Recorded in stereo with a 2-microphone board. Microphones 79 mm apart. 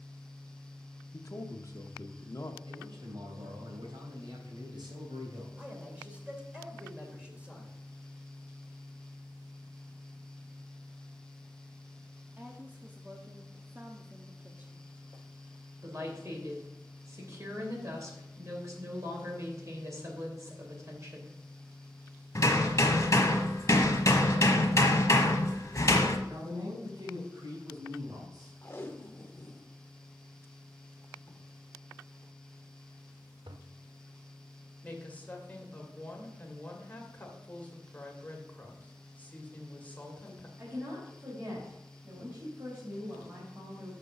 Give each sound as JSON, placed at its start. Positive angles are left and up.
{"t": 1.1, "sound": "a man speaking", "side_deg": 45, "distance_m": 0.9}
{"t": 2.6, "sound": "a man speaking", "side_deg": -70, "distance_m": 3.0}
{"t": 5.6, "sound": "a man speaking", "side_deg": -15, "distance_m": 2.5}
{"t": 12.4, "sound": "a woman speaking", "side_deg": -20, "distance_m": 0.9}
{"t": 15.8, "sound": "a woman speaking", "side_deg": -40, "distance_m": 3.0}
{"t": 22.4, "sound": "hammering", "side_deg": 40, "distance_m": 1.2}
{"t": 26.3, "sound": "a man speaking", "side_deg": -60, "distance_m": 4.0}
{"t": 28.6, "sound": "tape being pulled", "side_deg": 30, "distance_m": 0.7}
{"t": 33.5, "sound": "a toilet flushing", "side_deg": -75, "distance_m": 0.6}
{"t": 34.8, "sound": "a woman speaking", "side_deg": 20, "distance_m": 2.0}
{"t": 40.6, "sound": "a woman speaking", "side_deg": -35, "distance_m": 3.0}